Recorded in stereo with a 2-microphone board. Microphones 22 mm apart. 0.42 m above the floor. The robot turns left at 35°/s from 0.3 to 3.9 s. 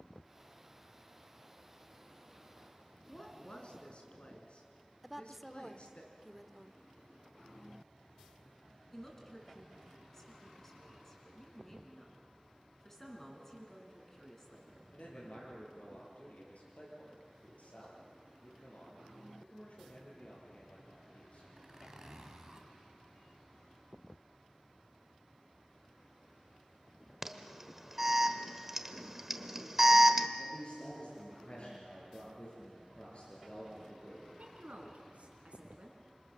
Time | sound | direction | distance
3.1 | a woman speaking | 20° left (ahead or behind) | 4.5 m
5.0 | a woman speaking | 5° right (ahead or behind) | 0.8 m
8.9 | a woman speaking | 15° left (ahead or behind) | 5.5 m
14.9 | a man speaking | 75° left (ahead or behind) | 8.5 m
21.6 | a zipper | 25° right (ahead or behind) | 2.5 m
27.2 | an alarm | 15° right (ahead or behind) | 1.3 m
30.4 | a man speaking | 50° left (ahead or behind) | 7.5 m
34.4 | a woman speaking | 60° right (ahead or behind) | 4.5 m